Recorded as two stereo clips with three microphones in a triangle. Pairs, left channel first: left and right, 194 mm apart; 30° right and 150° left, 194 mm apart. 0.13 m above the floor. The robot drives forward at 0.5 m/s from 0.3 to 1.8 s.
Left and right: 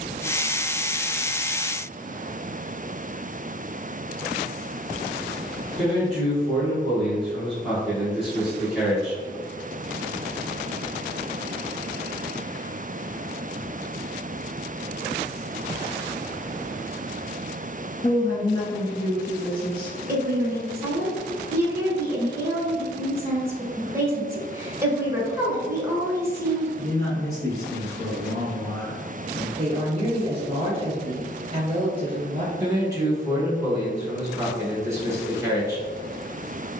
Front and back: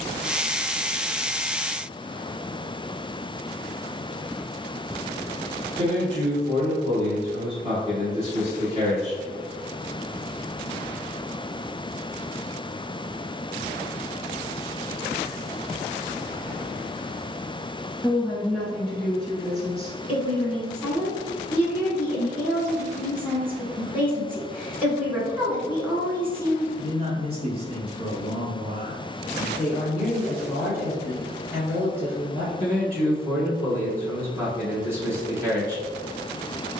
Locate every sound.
5.8 s a man speaking: 175° left, 1.4 m
18.0 s a woman speaking: 60° left, 1.8 m
20.1 s a woman speaking: 145° right, 1.1 m
26.8 s a man speaking: 145° left, 1.2 m
29.6 s a woman speaking: 135° right, 1.8 m
32.6 s a man speaking: 150° right, 1.1 m